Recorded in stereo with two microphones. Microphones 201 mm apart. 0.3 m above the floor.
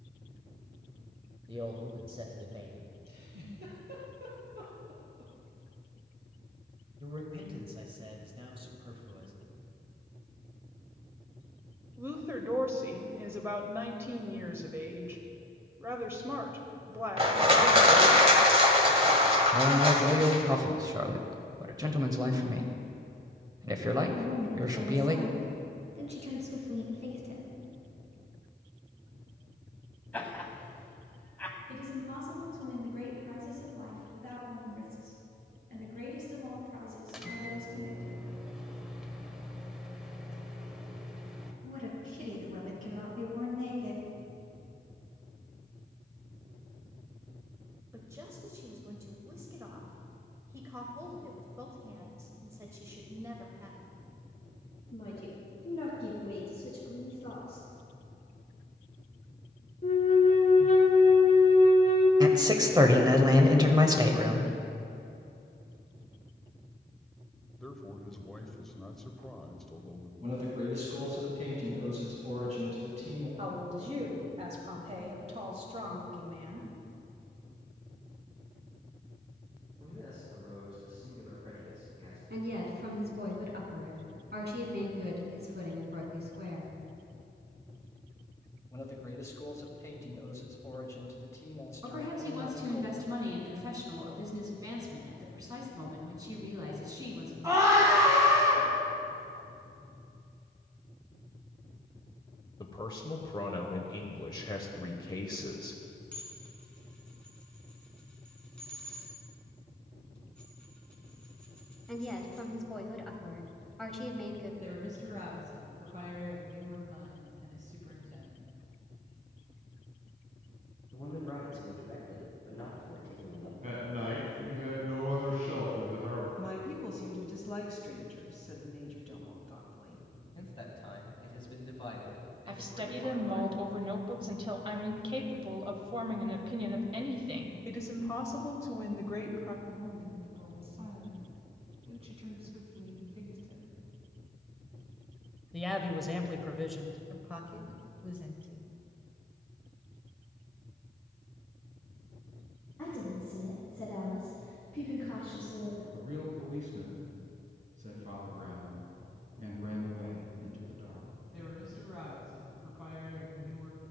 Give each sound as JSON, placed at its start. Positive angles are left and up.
{"t": 1.5, "sound": "a man speaking", "side_deg": -25, "distance_m": 0.9}
{"t": 3.1, "sound": "a giggle", "side_deg": -60, "distance_m": 3.0}
{"t": 7.0, "sound": "a man speaking", "side_deg": -30, "distance_m": 1.5}
{"t": 12.0, "sound": "a woman speaking", "side_deg": -15, "distance_m": 0.9}
{"t": 17.2, "sound": "crushing", "side_deg": -30, "distance_m": 1.3}
{"t": 19.5, "sound": "a man speaking", "side_deg": -20, "distance_m": 1.0}
{"t": 24.1, "sound": "a woman speaking", "side_deg": -35, "distance_m": 2.5}
{"t": 30.1, "sound": "laughter", "side_deg": 10, "distance_m": 1.6}
{"t": 31.7, "sound": "a woman speaking", "side_deg": -45, "distance_m": 4.5}
{"t": 37.1, "sound": "a microwave", "side_deg": -5, "distance_m": 1.1}
{"t": 41.6, "sound": "a woman speaking", "side_deg": -40, "distance_m": 4.0}
{"t": 47.9, "sound": "a woman speaking", "side_deg": -15, "distance_m": 1.0}
{"t": 54.9, "sound": "a woman speaking", "side_deg": 30, "distance_m": 3.5}
{"t": 59.8, "sound": "a flute", "side_deg": 45, "distance_m": 1.2}
{"t": 62.2, "sound": "a man speaking", "side_deg": -20, "distance_m": 1.0}
{"t": 67.6, "sound": "a man speaking", "side_deg": 0, "distance_m": 0.9}
{"t": 70.2, "sound": "a man speaking", "side_deg": -35, "distance_m": 3.0}
{"t": 73.4, "sound": "a woman speaking", "side_deg": -35, "distance_m": 1.4}
{"t": 79.8, "sound": "a man speaking", "side_deg": -30, "distance_m": 2.5}
{"t": 82.3, "sound": "a woman speaking", "side_deg": -60, "distance_m": 2.5}
{"t": 88.7, "sound": "a man speaking", "side_deg": 15, "distance_m": 1.6}
{"t": 91.8, "sound": "a woman speaking", "side_deg": -20, "distance_m": 2.5}
{"t": 97.4, "sound": "a scream", "side_deg": -20, "distance_m": 3.0}
{"t": 102.6, "sound": "a man speaking", "side_deg": 20, "distance_m": 0.9}
{"t": 106.1, "sound": "dishes clattering", "side_deg": 5, "distance_m": 1.9}
{"t": 111.9, "sound": "a woman speaking", "side_deg": 0, "distance_m": 1.4}
{"t": 114.6, "sound": "a woman speaking", "side_deg": -40, "distance_m": 3.5}
{"t": 120.9, "sound": "a man speaking", "side_deg": 20, "distance_m": 3.0}
{"t": 123.6, "sound": "a man speaking", "side_deg": -45, "distance_m": 1.9}
{"t": 126.4, "sound": "a woman speaking", "side_deg": 5, "distance_m": 1.4}
{"t": 130.3, "sound": "a man speaking", "side_deg": 25, "distance_m": 2.0}
{"t": 132.5, "sound": "a woman speaking", "side_deg": -25, "distance_m": 1.1}
{"t": 137.7, "sound": "a woman speaking", "side_deg": 15, "distance_m": 1.0}
{"t": 139.7, "sound": "a woman speaking", "side_deg": -30, "distance_m": 2.0}
{"t": 145.5, "sound": "a man speaking", "side_deg": 0, "distance_m": 1.0}
{"t": 147.1, "sound": "a woman speaking", "side_deg": -10, "distance_m": 1.2}
{"t": 152.8, "sound": "a woman speaking", "side_deg": 10, "distance_m": 3.0}
{"t": 155.9, "sound": "a man speaking", "side_deg": -40, "distance_m": 3.0}
{"t": 161.3, "sound": "a woman speaking", "side_deg": -5, "distance_m": 2.5}